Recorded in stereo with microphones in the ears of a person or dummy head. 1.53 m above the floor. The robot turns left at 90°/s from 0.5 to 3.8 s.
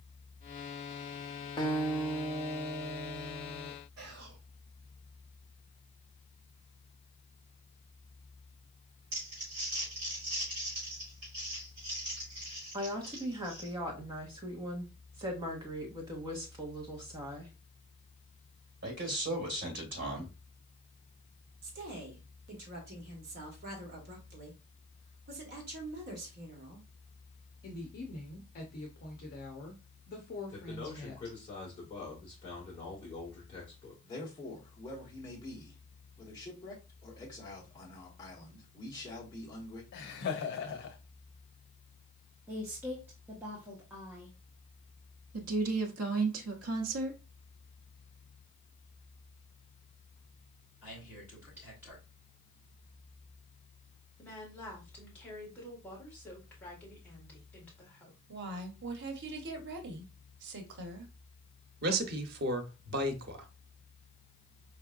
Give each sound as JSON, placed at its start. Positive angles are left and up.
{"t": 1.6, "sound": "a guitar", "azimuth_deg": 35, "distance_m": 0.9}
{"t": 4.0, "sound": "whispering", "side_deg": -80, "distance_m": 1.2}
{"t": 9.1, "sound": "crumpling", "side_deg": -45, "distance_m": 3.0}
{"t": 12.7, "sound": "a woman speaking", "side_deg": -20, "distance_m": 1.2}
{"t": 18.8, "sound": "a man speaking", "side_deg": -55, "distance_m": 2.0}
{"t": 21.6, "sound": "a woman speaking", "side_deg": -50, "distance_m": 1.5}
{"t": 27.6, "sound": "a woman speaking", "side_deg": 50, "distance_m": 0.9}
{"t": 30.5, "sound": "a man speaking", "side_deg": 20, "distance_m": 1.9}
{"t": 34.0, "sound": "a man speaking", "side_deg": 20, "distance_m": 1.5}
{"t": 39.9, "sound": "laughter", "side_deg": 55, "distance_m": 0.9}
{"t": 42.5, "sound": "a woman speaking", "side_deg": -10, "distance_m": 0.9}
{"t": 45.3, "sound": "a woman speaking", "side_deg": -90, "distance_m": 0.7}
{"t": 50.8, "sound": "a man speaking", "side_deg": -10, "distance_m": 3.0}
{"t": 54.2, "sound": "a woman speaking", "side_deg": 10, "distance_m": 1.8}
{"t": 58.3, "sound": "a woman speaking", "side_deg": -65, "distance_m": 1.0}
{"t": 61.8, "sound": "a man speaking", "side_deg": -55, "distance_m": 0.9}